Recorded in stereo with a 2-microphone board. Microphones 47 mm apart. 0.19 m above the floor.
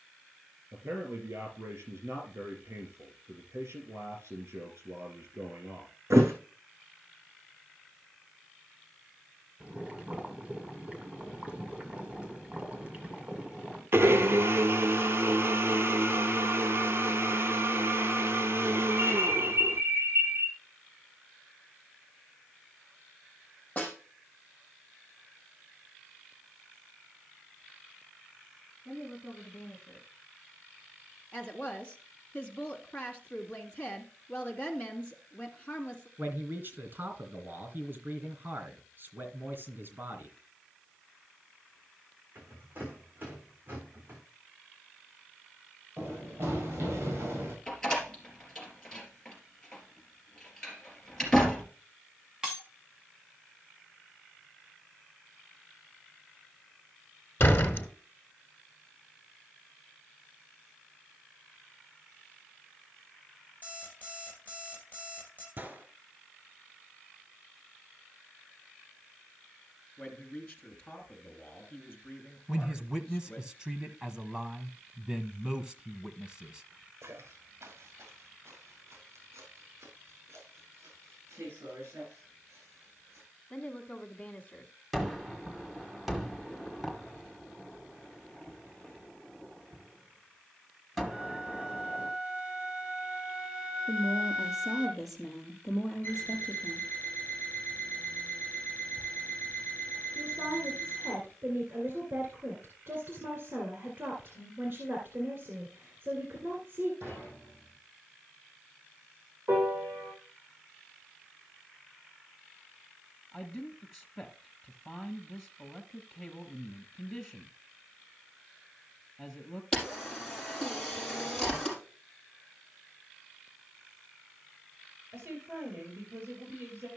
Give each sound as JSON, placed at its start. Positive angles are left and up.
{"t": 0.7, "sound": "a man speaking", "side_deg": -65, "distance_m": 4.0}
{"t": 6.1, "sound": "a thud", "side_deg": -80, "distance_m": 2.0}
{"t": 9.6, "sound": "boiling", "side_deg": -20, "distance_m": 1.9}
{"t": 13.9, "sound": "a blender", "side_deg": -65, "distance_m": 0.7}
{"t": 18.9, "sound": "an alarm", "side_deg": -70, "distance_m": 5.0}
{"t": 23.8, "sound": "a snare drum", "side_deg": 30, "distance_m": 4.0}
{"t": 28.9, "sound": "a woman speaking", "side_deg": 10, "distance_m": 2.0}
{"t": 31.3, "sound": "a woman speaking", "side_deg": 25, "distance_m": 2.0}
{"t": 36.2, "sound": "a man speaking", "side_deg": -45, "distance_m": 2.0}
{"t": 42.4, "sound": "a rattle", "side_deg": -45, "distance_m": 3.0}
{"t": 46.0, "sound": "running footsteps", "side_deg": -55, "distance_m": 5.5}
{"t": 47.7, "sound": "a door slam", "side_deg": 10, "distance_m": 3.5}
{"t": 52.4, "sound": "breaking glass", "side_deg": -15, "distance_m": 3.0}
{"t": 57.4, "sound": "a door slam", "side_deg": 55, "distance_m": 1.3}
{"t": 63.6, "sound": "an alarm clock", "side_deg": 30, "distance_m": 3.5}
{"t": 65.6, "sound": "a gunshot", "side_deg": -35, "distance_m": 1.4}
{"t": 70.0, "sound": "a man speaking", "side_deg": 40, "distance_m": 2.5}
{"t": 72.5, "sound": "a man speaking", "side_deg": -10, "distance_m": 1.1}
{"t": 77.0, "sound": "footsteps", "side_deg": -75, "distance_m": 0.9}
{"t": 83.5, "sound": "a woman speaking", "side_deg": 40, "distance_m": 1.4}
{"t": 84.9, "sound": "a gunshot", "side_deg": 0, "distance_m": 1.5}
{"t": 91.1, "sound": "a flute", "side_deg": -25, "distance_m": 2.5}
{"t": 93.9, "sound": "a woman speaking", "side_deg": 5, "distance_m": 5.0}
{"t": 96.0, "sound": "an alarm clock", "side_deg": -75, "distance_m": 4.0}
{"t": 100.2, "sound": "a woman speaking", "side_deg": -45, "distance_m": 2.0}
{"t": 107.0, "sound": "dishes clattering", "side_deg": -55, "distance_m": 4.5}
{"t": 109.5, "sound": "a piano", "side_deg": -50, "distance_m": 2.5}
{"t": 113.3, "sound": "a man speaking", "side_deg": 15, "distance_m": 1.1}
{"t": 119.7, "sound": "a camera shutter", "side_deg": 10, "distance_m": 5.0}
{"t": 125.1, "sound": "a woman speaking", "side_deg": -45, "distance_m": 4.5}